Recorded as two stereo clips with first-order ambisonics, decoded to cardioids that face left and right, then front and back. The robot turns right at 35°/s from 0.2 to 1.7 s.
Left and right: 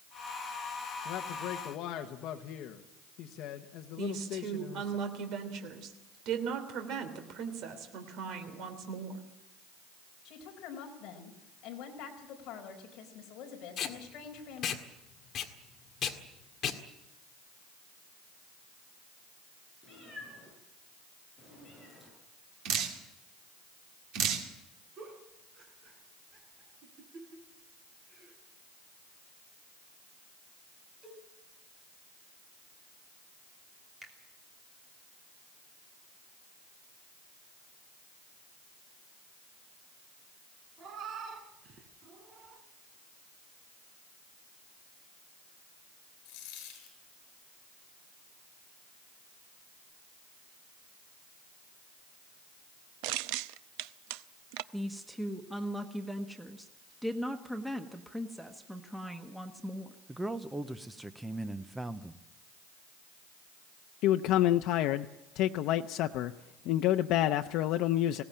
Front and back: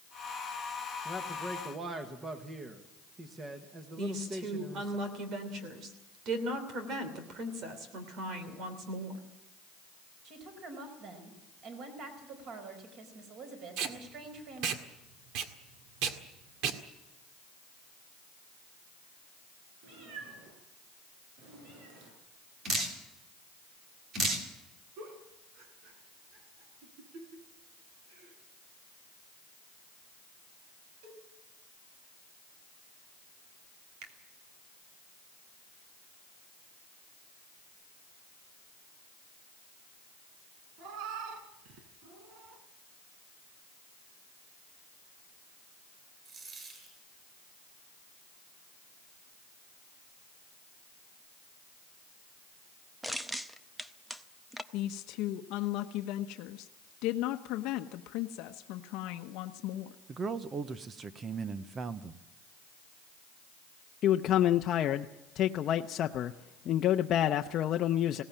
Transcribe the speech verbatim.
We'll have to break the wires above here, he said, as the These little station two unlucky ventures did not prevent the princess from trying once more. She took her muff then, and went back to the parlor to kiss Miss Elizabeth and the strange family. These two unlucky ventures did not prevent the princess from trying once more. The girl's older sister came in and found them. She would come in tired, take a light supper, and go to bed after a little music.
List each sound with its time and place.
1.1 s a man speaking: 90° left, 1.3 m; by 5.0 s 110° left, 1.3 m
4.0 s a woman speaking: 130° right, 3 m
10.2 s a woman speaking: 135° left, 4.5 m
13.8 s tape being pulled: 150° left, 1.8 m
19.8 s a cat meowing: 175° left, 9.5 m
22.6 s dripping: 125° right, 3 m
25.0 s a giggle: 150° right, 5 m
31.0 s a cowbell: 165° right, 5.5 m
34.0 s a finger snap: 170° right, 3 m
40.8 s a cat meowing: 145° right, 2.5 m
46.2 s a dropped coin: 120° left, 7.5 m
53.0 s crushing: 95° right, 0.6 m
54.7 s a woman speaking: straight ahead, 1.0 m
60.1 s a man speaking: 165° right, 0.7 m
64.0 s a man speaking: 55° left, 0.6 m